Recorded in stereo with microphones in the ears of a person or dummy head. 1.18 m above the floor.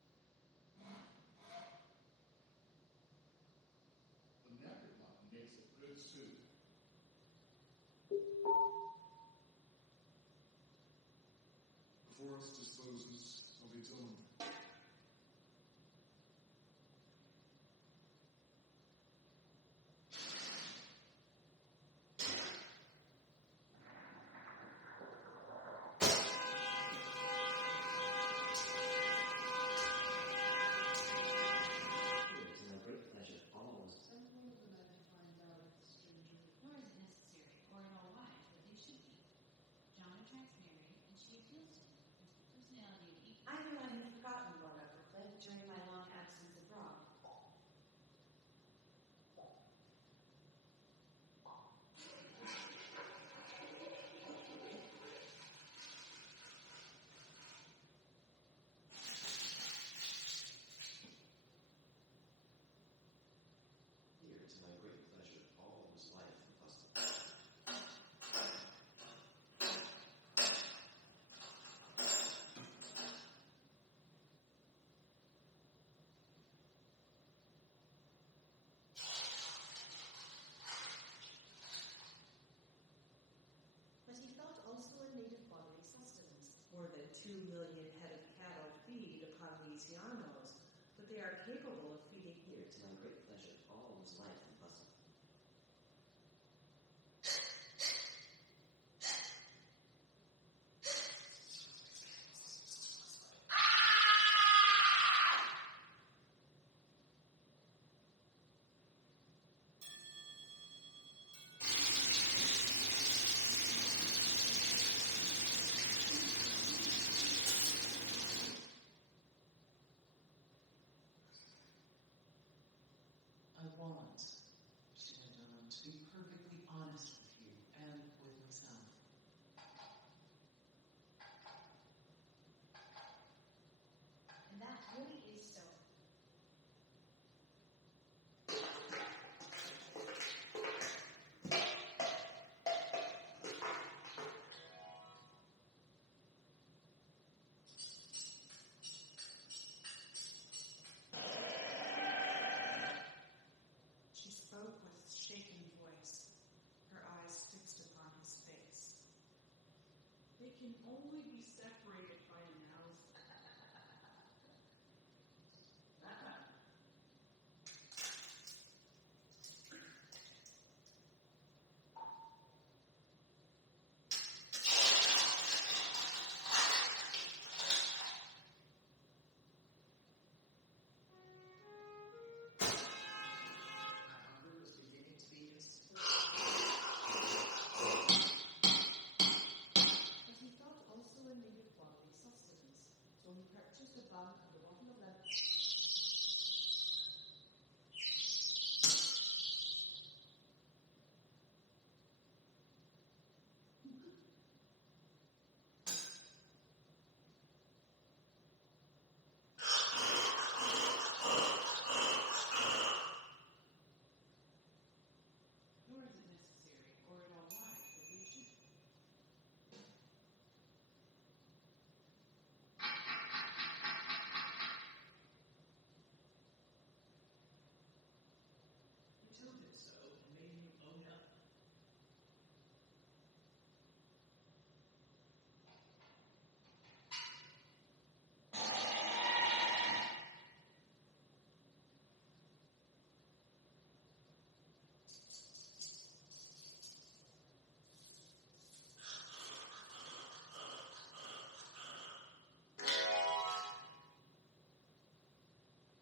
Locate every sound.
0.7 s sawing: 5° left (ahead or behind), 1.3 m
4.4 s a man speaking: 20° left (ahead or behind), 1.6 m
8.1 s an alarm: 35° left (ahead or behind), 0.6 m
12.1 s a man speaking: 5° right (ahead or behind), 1.0 m
14.4 s a snare drum: 20° right (ahead or behind), 0.7 m
20.1 s an explosion: 25° left (ahead or behind), 1.3 m
22.2 s a gunshot: 30° right (ahead or behind), 1.0 m
23.7 s boiling: 70° right (ahead or behind), 0.6 m
26.0 s an alarm: centre (ahead or behind), 0.9 m
32.3 s a man speaking: 25° left (ahead or behind), 1.5 m
34.0 s a woman speaking: 10° left (ahead or behind), 1.3 m
36.6 s a woman speaking: 50° left (ahead or behind), 1.7 m
43.5 s a woman speaking: 15° right (ahead or behind), 0.9 m
47.2 s a pop: 45° left (ahead or behind), 1.9 m
51.9 s dishes clattering: 30° left (ahead or behind), 1.7 m
58.9 s crumpling: 15° left (ahead or behind), 1.6 m
64.2 s a man speaking: centre (ahead or behind), 1.1 m
67.0 s a rattle: 15° left (ahead or behind), 0.9 m
72.5 s a thud: 55° left (ahead or behind), 1.4 m
78.9 s tearing paper: centre (ahead or behind), 1.8 m
84.1 s a woman speaking: 55° right (ahead or behind), 0.6 m
86.7 s a woman speaking: 20° left (ahead or behind), 0.6 m
92.5 s a man speaking: 5° left (ahead or behind), 1.3 m
97.2 s breathing: 40° right (ahead or behind), 1.2 m
101.1 s whispering: 80° left, 0.8 m
103.5 s a scream: 5° right (ahead or behind), 0.7 m
109.8 s a bell: 55° right (ahead or behind), 1.0 m
111.6 s boiling: 15° left (ahead or behind), 1.6 m
117.5 s cutlery clinking: 10° right (ahead or behind), 0.6 m
121.2 s whispering: 30° left (ahead or behind), 0.7 m
123.5 s a woman speaking: 40° right (ahead or behind), 1.2 m
129.6 s an alarm clock: 40° left (ahead or behind), 1.8 m
134.5 s a woman speaking: centre (ahead or behind), 1.8 m
138.5 s a rattle: 15° left (ahead or behind), 0.5 m
144.4 s a chime: 15° left (ahead or behind), 0.6 m
147.7 s scissors: 5° left (ahead or behind), 1.8 m
151.1 s a shout: 15° left (ahead or behind), 0.6 m
154.1 s a woman speaking: 60° left (ahead or behind), 0.5 m
160.4 s a woman speaking: 55° left (ahead or behind), 0.6 m
163.1 s laughter: 40° left (ahead or behind), 0.9 m
167.7 s a crack: 15° right (ahead or behind), 1.3 m
174.6 s tearing paper: 30° left (ahead or behind), 1.2 m
181.1 s a flute: 15° left (ahead or behind), 0.6 m
182.6 s an alarm: 70° left (ahead or behind), 0.8 m
184.0 s a man speaking: 50° left (ahead or behind), 1.0 m
185.9 s breathing: 20° left (ahead or behind), 0.7 m
188.1 s hammering: 40° right (ahead or behind), 0.6 m
190.3 s a woman speaking: 60° left (ahead or behind), 0.6 m
195.2 s a bird: 45° left (ahead or behind), 1.4 m
198.8 s breaking glass: 65° left (ahead or behind), 0.6 m
203.8 s laughter: 20° right (ahead or behind), 1.1 m
205.9 s breaking glass: 5° right (ahead or behind), 1.5 m
209.6 s breathing: 45° left (ahead or behind), 0.9 m
215.9 s a woman speaking: 15° left (ahead or behind), 0.5 m
217.5 s a chime: 70° right (ahead or behind), 0.5 m
219.7 s a snare drum: 30° right (ahead or behind), 0.8 m
222.8 s ticking: 20° left (ahead or behind), 1.3 m
229.2 s a man speaking: 35° left (ahead or behind), 1.8 m
235.7 s a squeak: 35° left (ahead or behind), 1.9 m
238.5 s a shout: 10° left (ahead or behind), 1.7 m
245.1 s a dropped coin: 35° left (ahead or behind), 1.0 m
249.0 s breathing: 35° right (ahead or behind), 0.9 m
252.8 s a chime: 65° left (ahead or behind), 0.7 m